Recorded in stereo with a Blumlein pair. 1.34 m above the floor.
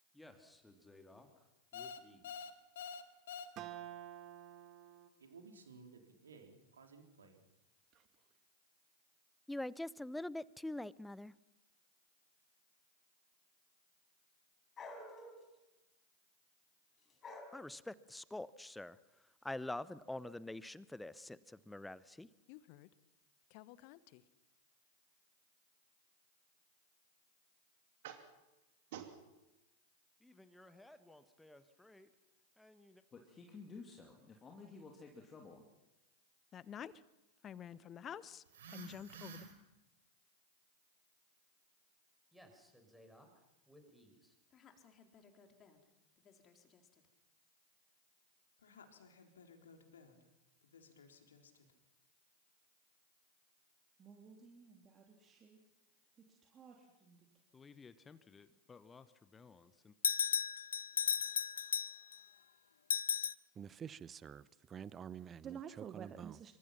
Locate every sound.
0.1 s a man speaking: 5° left, 2.5 m; by 2.5 s 10° left, 4 m
1.7 s an alarm clock: 60° left, 1.7 m
3.6 s a guitar: 35° right, 1.8 m
5.2 s a man speaking: 70° right, 3.5 m
7.9 s whispering: 35° right, 2.5 m
9.5 s a woman speaking: 5° left, 0.5 m
14.8 s a dog barking: 20° left, 5 m
17.5 s a man speaking: 5° left, 0.8 m
22.5 s a woman speaking: 45° left, 1.2 m
28.0 s tapping: 55° right, 2.5 m
30.2 s a man speaking: 5° left, 1.6 m
33.1 s a man speaking: 20° left, 3 m
36.5 s a woman speaking: 25° left, 0.9 m
38.5 s a phone buzzing: 60° right, 4 m
42.3 s a man speaking: straight ahead, 5.5 m
44.5 s a woman speaking: 25° left, 4 m
48.6 s a woman speaking: 65° left, 4 m
54.0 s a woman speaking: 25° right, 3 m
57.5 s a man speaking: 15° left, 1.1 m
60.0 s a bell: 70° left, 0.6 m
63.5 s a man speaking: 25° right, 0.7 m
65.4 s a woman speaking: 25° right, 1.0 m